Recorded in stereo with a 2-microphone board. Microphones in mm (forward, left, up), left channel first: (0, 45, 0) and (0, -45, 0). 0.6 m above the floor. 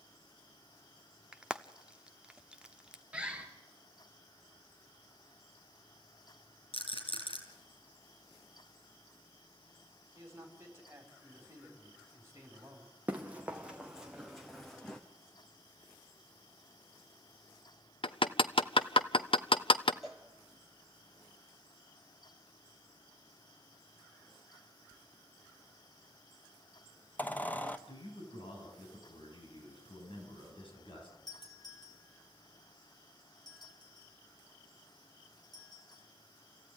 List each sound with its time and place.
1.3 s frying: 10° right (ahead or behind), 0.8 m
3.1 s a bird: 10° right (ahead or behind), 2.5 m
6.7 s a rattle: 85° left, 5 m
10.2 s a man speaking: 30° right (ahead or behind), 5 m
13.1 s running footsteps: 20° right (ahead or behind), 2.5 m; by 15.0 s 10° left (ahead or behind), 2 m
18.0 s hammering: 75° left (ahead or behind), 0.8 m
20.0 s a cowbell: centre (ahead or behind), 2.5 m
24.9 s a squeak: 15° left (ahead or behind), 1.1 m
27.9 s a man speaking: 70° left (ahead or behind), 9.5 m
31.3 s a doorbell: 50° left (ahead or behind), 5 m